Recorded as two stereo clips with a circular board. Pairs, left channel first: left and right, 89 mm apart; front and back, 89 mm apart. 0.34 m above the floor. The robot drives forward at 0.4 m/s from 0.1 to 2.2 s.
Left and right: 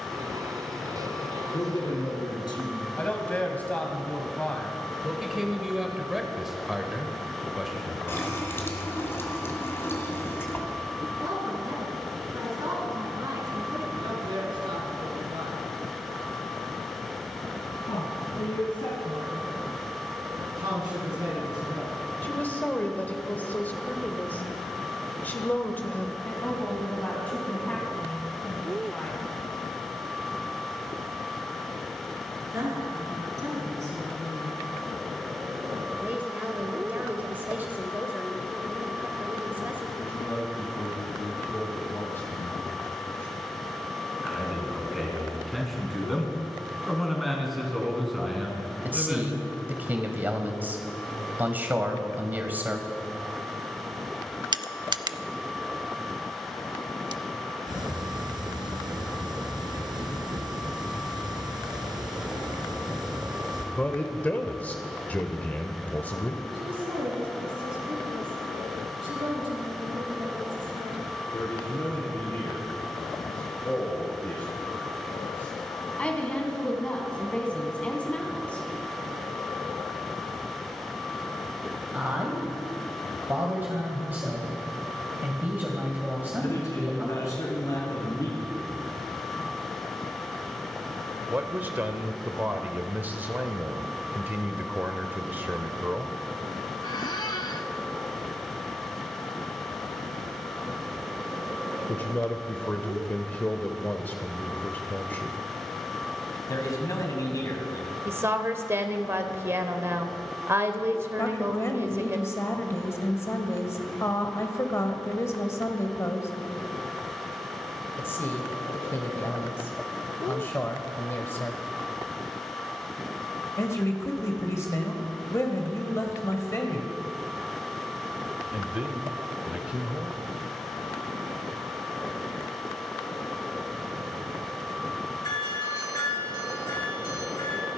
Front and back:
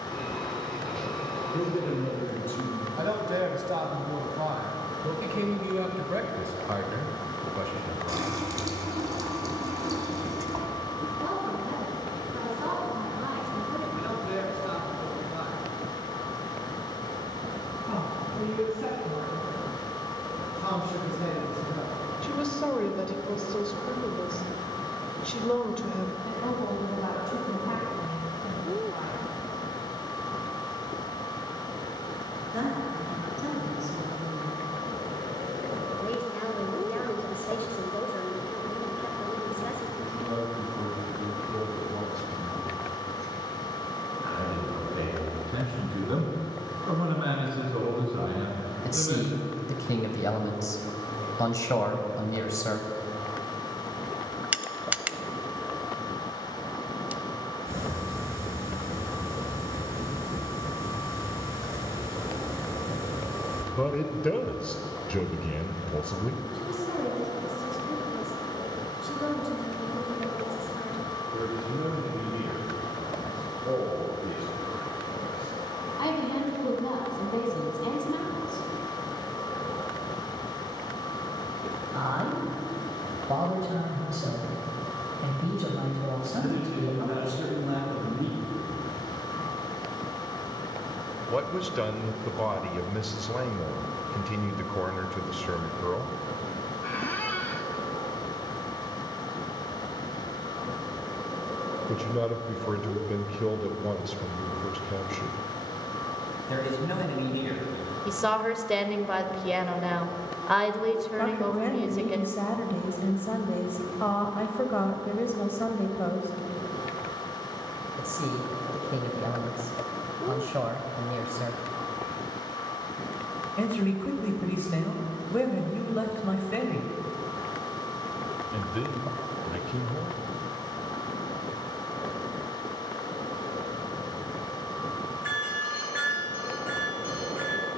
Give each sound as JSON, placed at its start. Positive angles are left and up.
{"t": 1.5, "sound": "a man speaking", "azimuth_deg": 60, "distance_m": 3.5}
{"t": 3.0, "sound": "a man speaking", "azimuth_deg": 160, "distance_m": 2.5}
{"t": 5.0, "sound": "a man speaking", "azimuth_deg": -175, "distance_m": 1.4}
{"t": 8.1, "sound": "a running tap", "azimuth_deg": 145, "distance_m": 1.6}
{"t": 11.0, "sound": "a woman speaking", "azimuth_deg": -130, "distance_m": 4.5}
{"t": 13.9, "sound": "a man speaking", "azimuth_deg": -75, "distance_m": 4.0}
{"t": 17.9, "sound": "a woman speaking", "azimuth_deg": 95, "distance_m": 3.5}
{"t": 20.6, "sound": "a man speaking", "azimuth_deg": -55, "distance_m": 3.5}
{"t": 22.2, "sound": "a woman speaking", "azimuth_deg": 60, "distance_m": 1.5}
{"t": 26.2, "sound": "a woman speaking", "azimuth_deg": 20, "distance_m": 3.0}
{"t": 32.5, "sound": "a woman speaking", "azimuth_deg": -140, "distance_m": 5.0}
{"t": 35.9, "sound": "a woman speaking", "azimuth_deg": -45, "distance_m": 1.4}
{"t": 40.0, "sound": "a man speaking", "azimuth_deg": 145, "distance_m": 2.5}
{"t": 44.2, "sound": "a man speaking", "azimuth_deg": 180, "distance_m": 3.5}
{"t": 48.9, "sound": "a man speaking", "azimuth_deg": -30, "distance_m": 1.9}
{"t": 54.5, "sound": "crushing", "azimuth_deg": -110, "distance_m": 0.5}
{"t": 57.7, "sound": "ticking", "azimuth_deg": -125, "distance_m": 2.5}
{"t": 63.8, "sound": "a man speaking", "azimuth_deg": 55, "distance_m": 0.9}
{"t": 66.5, "sound": "a woman speaking", "azimuth_deg": -95, "distance_m": 4.5}
{"t": 71.3, "sound": "a man speaking", "azimuth_deg": 145, "distance_m": 4.0}
{"t": 76.0, "sound": "a woman speaking", "azimuth_deg": 15, "distance_m": 3.5}
{"t": 81.9, "sound": "a man speaking", "azimuth_deg": -150, "distance_m": 2.0}
{"t": 86.4, "sound": "a man speaking", "azimuth_deg": 135, "distance_m": 4.5}
{"t": 91.3, "sound": "a man speaking", "azimuth_deg": -90, "distance_m": 0.8}
{"t": 96.8, "sound": "a squeak", "azimuth_deg": 65, "distance_m": 1.0}
{"t": 101.9, "sound": "a man speaking", "azimuth_deg": 100, "distance_m": 0.9}
{"t": 106.5, "sound": "a man speaking", "azimuth_deg": 50, "distance_m": 2.5}
{"t": 108.0, "sound": "a woman speaking", "azimuth_deg": -100, "distance_m": 1.1}
{"t": 111.2, "sound": "a woman speaking", "azimuth_deg": 50, "distance_m": 1.4}
{"t": 118.0, "sound": "a man speaking", "azimuth_deg": 135, "distance_m": 1.1}
{"t": 123.6, "sound": "a man speaking", "azimuth_deg": 55, "distance_m": 1.6}
{"t": 128.5, "sound": "a man speaking", "azimuth_deg": -125, "distance_m": 0.9}
{"t": 135.2, "sound": "a doorbell", "azimuth_deg": 115, "distance_m": 6.5}